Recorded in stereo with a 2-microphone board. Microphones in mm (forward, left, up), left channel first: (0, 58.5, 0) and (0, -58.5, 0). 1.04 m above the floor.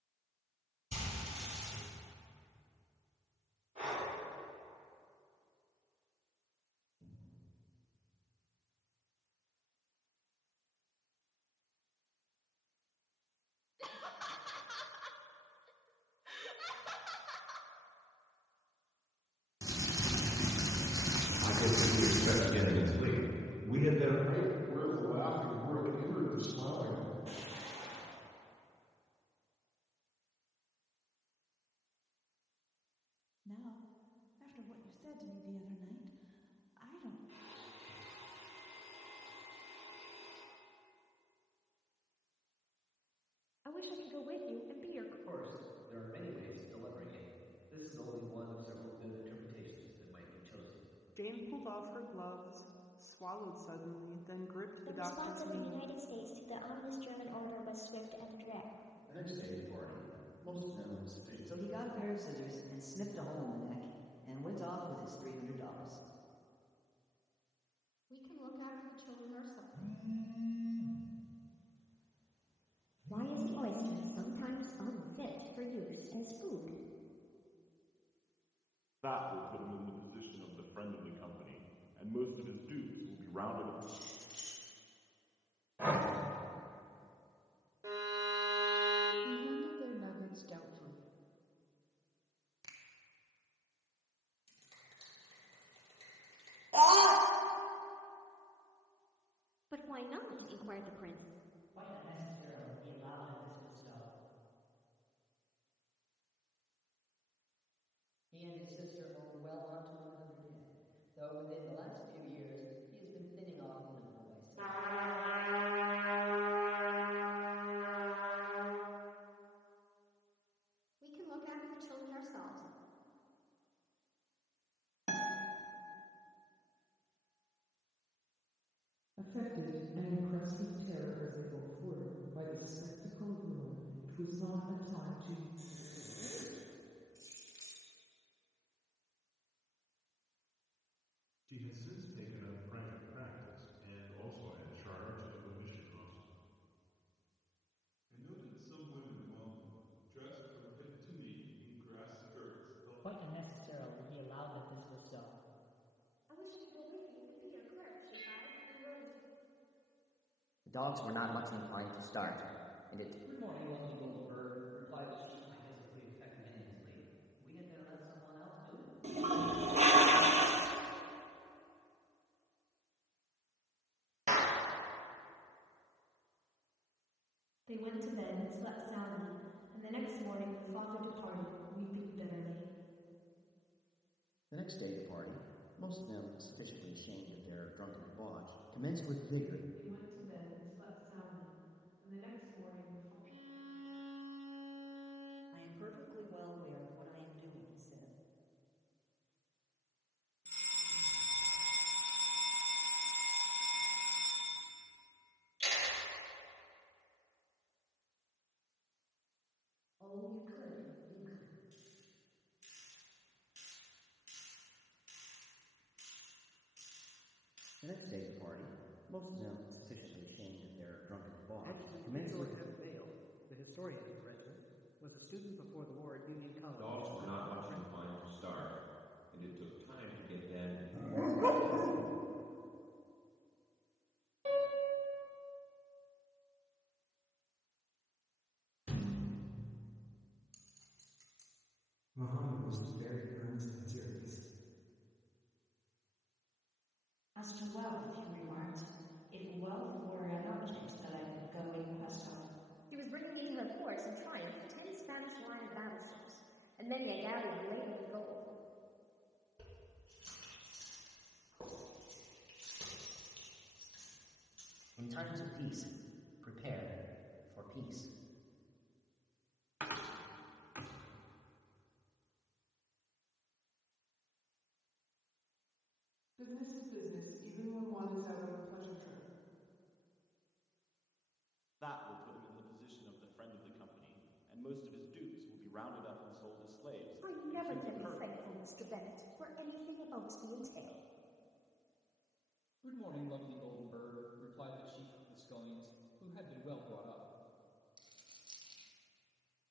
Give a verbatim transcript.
We had better pray. Where's the laughing? Where the eager is smiling? Now, after what you said to me the other night, I don't... I wish I could go with you and be your... Of course, there are many ways to celebrate it. This is only one of several good interpretations that might be chosen. Jane pulled off her gloves, swallowed suddenly, then gripped the, the doctor's knee. The response of the United States to the ominous German order was swift and direct. The next day, party. Most gentlemen speak. So he got a pair of scissors and snipped a hole in the neck and went off with his three hundred dollars. We can look after the children ourselves. Why is the oyster sometimes unfit for use as food? That will put him in the position of the friend of the company, and most of his dues will be rounded up. He handled their nuggets doubtfully. But why not? Inquired the prince. Quite unnecessarily, he allowed him to sit still. He and his sister own well on to one hundred yen, though within the last few years, he has been thinning off in a little way. We can look after the children ourselves. Affected and impressed with terror as they both were by the spectacle room, it was not a time to... She has since taken up private practice and also had charge of a mission hospital. I noted some women among them, dressed from head to knee in grass skirts. But unnecessarily, he allowed that this was so. I wish to go with you and be your clerk, she cried, and rose. The dogs were not much inclined to start, and it... Good morning, lovely little bird, replied the chief majestically and magnanimously. We had better let someone else do it. They went to bed and slept soundly, and the next morning the father departed, weeping bitterly. The next day the party, most of them sufficiently ashamed of their drunken debauch, commenced with vigor. They went to bed and slept soundly, and the next morning the father... I am perfectly well aware of what I am doing, he said. Oh, you could, you could. The next day the party, most of them sufficiently ashamed of their drunken debauch, commenced with... F. Bale, the historian of the regiment, was a student before the war at Union College. Dogs were not much inclined to start, and it took time to get them... Muhammad was very earnest and serious. As to wealth, he remarked, if wealth were an object that I could go in quest of. He was bringing into her ports in triumph ten Spanish line of battleships, and many a galleon laden with gold. In times of peace, prepare for peace. Business is business, even when one is out on a pleasure trip. That will put him in the position of the friend of the company, and most of his dupes will be rounded up and sold as slaves. I never can be thankful, Mister Bennet, for anything amongst the entail. Good morning, lovely golden bird, replied the chief of the scullions, who had been well brought up.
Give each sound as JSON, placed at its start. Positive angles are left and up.
{"t": 0.9, "sound": "frying", "side_deg": -75, "distance_m": 2.0}
{"t": 3.8, "sound": "breathing", "side_deg": -75, "distance_m": 3.0}
{"t": 7.0, "sound": "a cupboard door", "side_deg": -55, "distance_m": 2.5}
{"t": 13.8, "sound": "laughter", "side_deg": -5, "distance_m": 0.5}
{"t": 19.6, "sound": "crumpling", "side_deg": -25, "distance_m": 1.0}
{"t": 21.4, "sound": "a man speaking", "side_deg": -70, "distance_m": 1.5}
{"t": 24.2, "sound": "a man speaking", "side_deg": -20, "distance_m": 2.5}
{"t": 27.2, "sound": "an explosion", "side_deg": -60, "distance_m": 1.5}
{"t": 33.5, "sound": "a woman speaking", "side_deg": 0, "distance_m": 0.7}
{"t": 37.3, "sound": "a blender", "side_deg": -70, "distance_m": 3.0}
{"t": 43.6, "sound": "a woman speaking", "side_deg": 10, "distance_m": 0.7}
{"t": 45.3, "sound": "a man speaking", "side_deg": -15, "distance_m": 2.5}
{"t": 51.2, "sound": "a woman speaking", "side_deg": 25, "distance_m": 0.6}
{"t": 54.9, "sound": "a woman speaking", "side_deg": 55, "distance_m": 0.7}
{"t": 59.1, "sound": "a man speaking", "side_deg": -40, "distance_m": 2.5}
{"t": 61.5, "sound": "a man speaking", "side_deg": -5, "distance_m": 0.9}
{"t": 68.1, "sound": "a woman speaking", "side_deg": 35, "distance_m": 1.1}
{"t": 69.7, "sound": "a phone buzzing", "side_deg": -55, "distance_m": 1.7}
{"t": 73.1, "sound": "a woman speaking", "side_deg": 20, "distance_m": 0.7}
{"t": 79.0, "sound": "a man speaking", "side_deg": -15, "distance_m": 1.0}
{"t": 83.8, "sound": "keys jangling", "side_deg": -75, "distance_m": 2.0}
{"t": 85.8, "sound": "breathing", "side_deg": -10, "distance_m": 0.9}
{"t": 87.8, "sound": "a violin", "side_deg": -25, "distance_m": 0.5}
{"t": 89.2, "sound": "a woman speaking", "side_deg": -40, "distance_m": 0.7}
{"t": 92.6, "sound": "a finger snap", "side_deg": -35, "distance_m": 0.7}
{"t": 94.5, "sound": "a finger snap", "side_deg": -55, "distance_m": 2.5}
{"t": 96.7, "sound": "a scream", "side_deg": -50, "distance_m": 0.5}
{"t": 99.7, "sound": "a woman speaking", "side_deg": -10, "distance_m": 0.7}
{"t": 101.8, "sound": "a man speaking", "side_deg": -80, "distance_m": 3.0}
{"t": 108.3, "sound": "a man speaking", "side_deg": -10, "distance_m": 2.0}
{"t": 114.6, "sound": "a trumpet", "side_deg": -80, "distance_m": 2.5}
{"t": 121.0, "sound": "a woman speaking", "side_deg": -35, "distance_m": 1.2}
{"t": 125.1, "sound": "a guitar", "side_deg": -75, "distance_m": 1.1}
{"t": 129.2, "sound": "a woman speaking", "side_deg": -45, "distance_m": 1.1}
{"t": 135.6, "sound": "a zipper", "side_deg": -60, "distance_m": 1.1}
{"t": 137.2, "sound": "keys jangling", "side_deg": 30, "distance_m": 1.0}
{"t": 141.5, "sound": "a man speaking", "side_deg": -40, "distance_m": 2.5}
{"t": 148.1, "sound": "a man speaking", "side_deg": -35, "distance_m": 3.0}
{"t": 153.0, "sound": "a man speaking", "side_deg": 55, "distance_m": 0.7}
{"t": 156.3, "sound": "a woman speaking", "side_deg": -25, "distance_m": 2.5}
{"t": 158.1, "sound": "a bell", "side_deg": 40, "distance_m": 0.6}
{"t": 160.7, "sound": "a man speaking", "side_deg": 30, "distance_m": 0.7}
{"t": 163.3, "sound": "a man speaking", "side_deg": -60, "distance_m": 1.1}
{"t": 165.5, "sound": "a man speaking", "side_deg": -15, "distance_m": 2.5}
{"t": 169.0, "sound": "a toilet flushing", "side_deg": -70, "distance_m": 0.6}
{"t": 174.3, "sound": "a clap", "side_deg": -85, "distance_m": 0.9}
{"t": 177.7, "sound": "a woman speaking", "side_deg": -60, "distance_m": 1.7}
{"t": 184.5, "sound": "a man speaking", "side_deg": 35, "distance_m": 0.7}
{"t": 189.7, "sound": "a woman speaking", "side_deg": -55, "distance_m": 3.0}
{"t": 193.2, "sound": "a violin", "side_deg": -70, "distance_m": 0.6}
{"t": 195.5, "sound": "a woman speaking", "side_deg": -65, "distance_m": 1.3}
{"t": 200.4, "sound": "a fire alarm", "side_deg": 15, "distance_m": 1.0}
{"t": 205.6, "sound": "a camera shutter", "side_deg": -65, "distance_m": 1.8}
{"t": 210.0, "sound": "a woman speaking", "side_deg": -15, "distance_m": 2.5}
{"t": 211.7, "sound": "a rattle", "side_deg": -80, "distance_m": 1.5}
{"t": 217.8, "sound": "a man speaking", "side_deg": -20, "distance_m": 0.6}
{"t": 221.6, "sound": "a man speaking", "side_deg": 15, "distance_m": 0.7}
{"t": 226.8, "sound": "a man speaking", "side_deg": -60, "distance_m": 1.0}
{"t": 230.9, "sound": "a dog barking", "side_deg": -25, "distance_m": 0.9}
{"t": 234.4, "sound": "a piano", "side_deg": -85, "distance_m": 3.0}
{"t": 238.9, "sound": "a thud", "side_deg": -55, "distance_m": 2.0}
{"t": 240.5, "sound": "a clink", "side_deg": -25, "distance_m": 1.4}
{"t": 242.2, "sound": "a man speaking", "side_deg": -45, "distance_m": 3.0}
{"t": 247.3, "sound": "a woman speaking", "side_deg": -65, "distance_m": 2.5}
{"t": 252.9, "sound": "a woman speaking", "side_deg": -25, "distance_m": 1.0}
{"t": 259.6, "sound": "keys jangling", "side_deg": -50, "distance_m": 2.0}
{"t": 265.0, "sound": "a man speaking", "side_deg": -30, "distance_m": 1.3}
{"t": 269.8, "sound": "a cupboard door", "side_deg": -15, "distance_m": 0.8}
{"t": 276.4, "sound": "a woman speaking", "side_deg": -45, "distance_m": 2.0}
{"t": 281.8, "sound": "a man speaking", "side_deg": 5, "distance_m": 1.0}
{"t": 287.2, "sound": "a woman speaking", "side_deg": -20, "distance_m": 0.7}
{"t": 292.8, "sound": "a man speaking", "side_deg": 40, "distance_m": 0.7}
{"t": 298.0, "sound": "a dropped coin", "side_deg": -40, "distance_m": 0.6}